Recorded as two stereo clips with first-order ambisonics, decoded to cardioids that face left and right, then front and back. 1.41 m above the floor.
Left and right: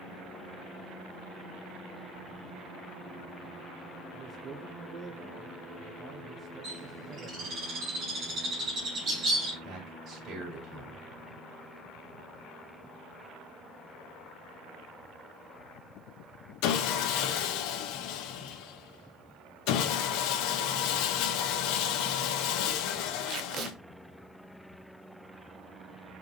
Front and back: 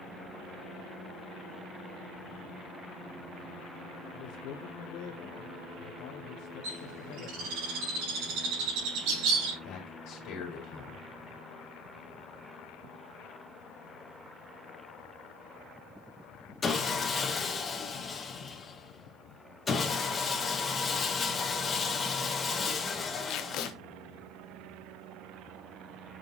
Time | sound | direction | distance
4.1 | a man speaking | 20° right | 0.9 m
6.6 | a bird | 150° right | 4.5 m
9.6 | a man speaking | 35° right | 2.5 m
16.6 | sawing | 70° left | 1.4 m
23.3 | tape being pulled | 35° right | 0.7 m